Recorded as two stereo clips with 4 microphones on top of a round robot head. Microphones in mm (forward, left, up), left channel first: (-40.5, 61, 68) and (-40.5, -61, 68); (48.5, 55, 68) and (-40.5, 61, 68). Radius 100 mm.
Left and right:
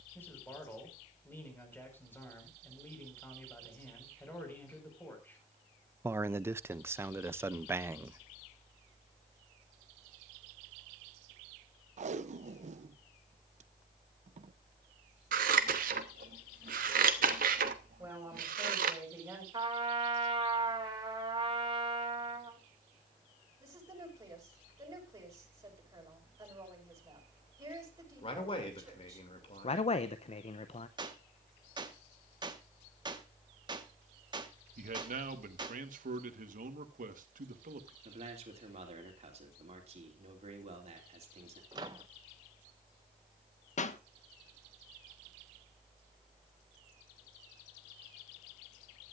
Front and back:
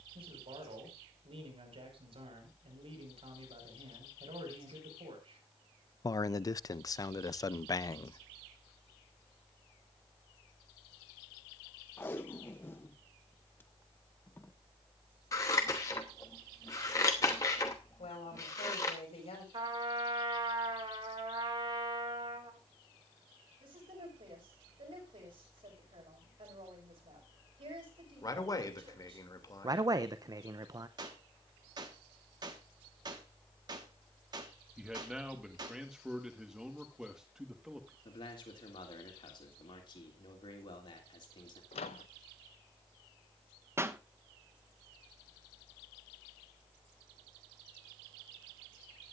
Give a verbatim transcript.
Missus Bartle, leaning on Jackson's arm and leading Tommy by the hand, had already entered the porch. Far in the distance sounded a sudden bang. Well, on the third day, began. This is the nucleus. The nucleus, said the colonel, unrolling his map. Here is the D N A. Right away, the Canadian replied. Right away, the Canadian replied. He had now been transferred at his own request to the Philippines. Blanche with her mother and her cousins, the Marquis, know very well that, as things have...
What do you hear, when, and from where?
0.1 s a man speaking: 165° left, 5.5 m
6.0 s a man speaking: 25° right, 0.5 m
12.0 s tape being pulled: 70° right, 0.7 m
15.3 s scissors: 70° right, 1.0 m
18.0 s a woman speaking: 15° right, 6.5 m
19.5 s a trumpet: 145° right, 3.5 m
23.6 s a woman speaking: 155° right, 5.5 m
28.2 s a man speaking: 40° left, 2.5 m
29.6 s a man speaking: 125° left, 0.7 m
31.0 s a gunshot: 140° right, 1.5 m
34.8 s a man speaking: 100° right, 1.4 m
38.0 s a man speaking: 50° right, 2.5 m
41.7 s a microwave: 25° right, 0.5 m
43.8 s a pop: 115° left, 1.1 m